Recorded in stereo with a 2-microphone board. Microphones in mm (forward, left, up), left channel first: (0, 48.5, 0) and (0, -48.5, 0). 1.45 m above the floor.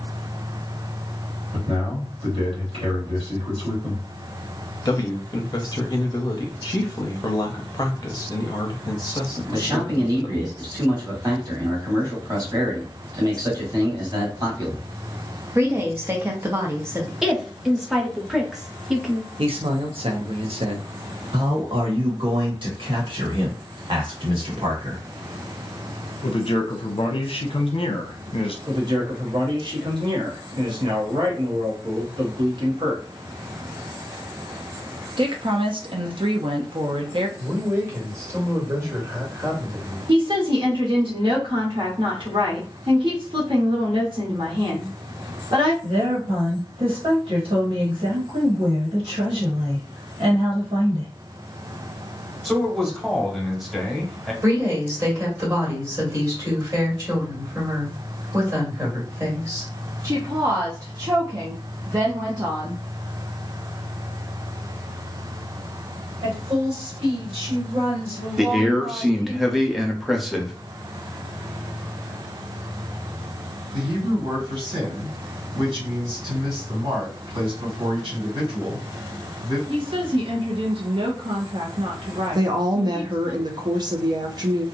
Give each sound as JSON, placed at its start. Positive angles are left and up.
{"t": 1.5, "sound": "a man speaking", "side_deg": -80, "distance_m": 1.4}
{"t": 4.8, "sound": "a man speaking", "side_deg": 45, "distance_m": 0.8}
{"t": 9.5, "sound": "a man speaking", "side_deg": -45, "distance_m": 1.3}
{"t": 15.6, "sound": "a woman speaking", "side_deg": -25, "distance_m": 0.8}
{"t": 17.2, "sound": "a woman speaking", "side_deg": -5, "distance_m": 0.8}
{"t": 19.4, "sound": "a man speaking", "side_deg": -80, "distance_m": 0.7}
{"t": 21.3, "sound": "a man speaking", "side_deg": -60, "distance_m": 1.3}
{"t": 26.2, "sound": "a man speaking", "side_deg": 70, "distance_m": 0.6}
{"t": 28.7, "sound": "a man speaking", "side_deg": -55, "distance_m": 0.9}
{"t": 35.2, "sound": "a woman speaking", "side_deg": -60, "distance_m": 0.6}
{"t": 37.4, "sound": "a man speaking", "side_deg": -30, "distance_m": 1.5}
{"t": 40.1, "sound": "a woman speaking", "side_deg": -60, "distance_m": 1.2}
{"t": 45.8, "sound": "a woman speaking", "side_deg": -70, "distance_m": 1.3}
{"t": 52.5, "sound": "a man speaking", "side_deg": 0, "distance_m": 1.1}
{"t": 54.4, "sound": "a woman speaking", "side_deg": -30, "distance_m": 1.6}
{"t": 60.0, "sound": "a woman speaking", "side_deg": -35, "distance_m": 0.6}
{"t": 66.2, "sound": "a woman speaking", "side_deg": -75, "distance_m": 1.5}
{"t": 68.4, "sound": "a man speaking", "side_deg": 0, "distance_m": 0.7}
{"t": 73.7, "sound": "a man speaking", "side_deg": -70, "distance_m": 1.7}
{"t": 79.7, "sound": "a woman speaking", "side_deg": -65, "distance_m": 0.7}
{"t": 82.3, "sound": "a woman speaking", "side_deg": -45, "distance_m": 0.6}